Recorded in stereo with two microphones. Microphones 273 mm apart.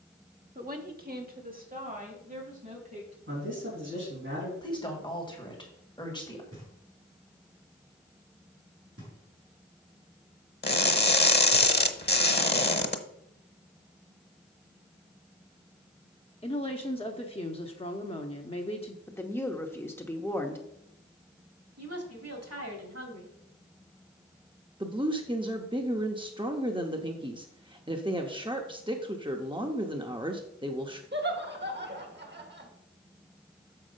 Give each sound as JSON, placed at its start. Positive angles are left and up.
{"t": 0.6, "sound": "a woman speaking", "side_deg": -30, "distance_m": 1.1}
{"t": 3.3, "sound": "a man speaking", "side_deg": -45, "distance_m": 4.0}
{"t": 4.6, "sound": "a woman speaking", "side_deg": 15, "distance_m": 2.0}
{"t": 6.5, "sound": "knocking", "side_deg": -60, "distance_m": 4.0}
{"t": 10.6, "sound": "crushing", "side_deg": 40, "distance_m": 0.8}
{"t": 16.4, "sound": "a woman speaking", "side_deg": 20, "distance_m": 0.8}
{"t": 19.1, "sound": "a woman speaking", "side_deg": 10, "distance_m": 0.9}
{"t": 21.8, "sound": "a woman speaking", "side_deg": -65, "distance_m": 2.5}
{"t": 24.8, "sound": "a woman speaking", "side_deg": -15, "distance_m": 0.7}
{"t": 31.1, "sound": "laughter", "side_deg": -40, "distance_m": 1.2}